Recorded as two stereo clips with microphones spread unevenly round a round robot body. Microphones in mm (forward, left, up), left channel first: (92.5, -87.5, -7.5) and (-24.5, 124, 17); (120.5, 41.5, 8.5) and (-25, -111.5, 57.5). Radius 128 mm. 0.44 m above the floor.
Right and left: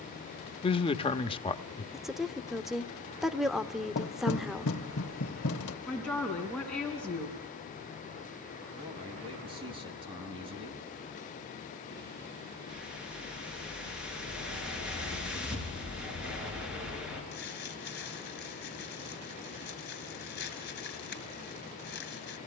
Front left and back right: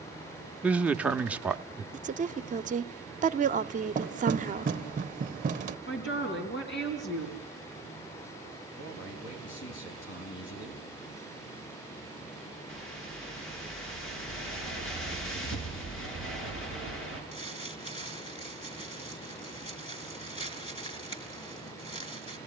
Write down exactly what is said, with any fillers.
This is a charming spot. It's a difficulty, but we'll obviate it somehow. My darling, what ails you? Boring, wait and see set time usually.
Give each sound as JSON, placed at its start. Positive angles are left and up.
{"t": 0.6, "sound": "a man speaking", "azimuth_deg": -35, "distance_m": 0.9}
{"t": 1.9, "sound": "a woman speaking", "azimuth_deg": -140, "distance_m": 0.7}
{"t": 4.0, "sound": "knocking", "azimuth_deg": -80, "distance_m": 1.5}
{"t": 5.9, "sound": "a woman speaking", "azimuth_deg": 25, "distance_m": 4.0}
{"t": 8.8, "sound": "a man speaking", "azimuth_deg": 50, "distance_m": 5.0}
{"t": 12.7, "sound": "a whoosh", "azimuth_deg": 35, "distance_m": 5.5}
{"t": 17.3, "sound": "crumpling", "azimuth_deg": -15, "distance_m": 4.5}